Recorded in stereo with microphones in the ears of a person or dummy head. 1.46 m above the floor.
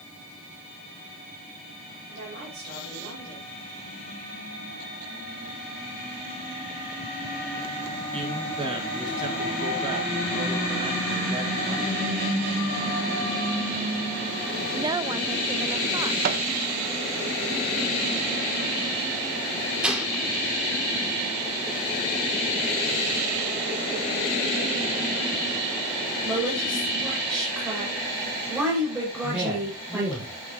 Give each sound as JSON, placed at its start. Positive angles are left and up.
{"t": 2.1, "sound": "a woman speaking", "side_deg": -60, "distance_m": 6.5}
{"t": 8.1, "sound": "a man speaking", "side_deg": -25, "distance_m": 2.0}
{"t": 14.7, "sound": "a woman speaking", "side_deg": -20, "distance_m": 0.7}
{"t": 16.2, "sound": "a microwave", "side_deg": -45, "distance_m": 0.6}
{"t": 19.8, "sound": "a gunshot", "side_deg": -10, "distance_m": 2.0}
{"t": 26.2, "sound": "a woman speaking", "side_deg": -10, "distance_m": 6.5}
{"t": 29.2, "sound": "a man speaking", "side_deg": -5, "distance_m": 6.0}